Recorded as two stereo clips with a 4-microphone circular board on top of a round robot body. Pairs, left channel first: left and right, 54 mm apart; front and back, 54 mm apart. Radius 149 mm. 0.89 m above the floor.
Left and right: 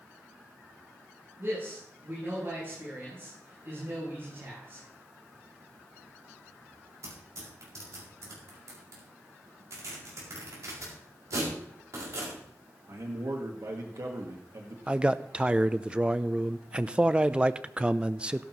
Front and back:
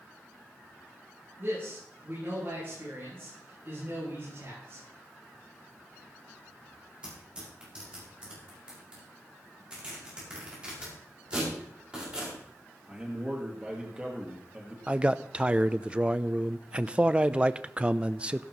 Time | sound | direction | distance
1.4 | a man speaking | 135° right | 9 m
7.0 | tearing paper | 110° right | 5.5 m
12.9 | a man speaking | 110° right | 1.5 m
14.9 | a man speaking | 135° right | 0.5 m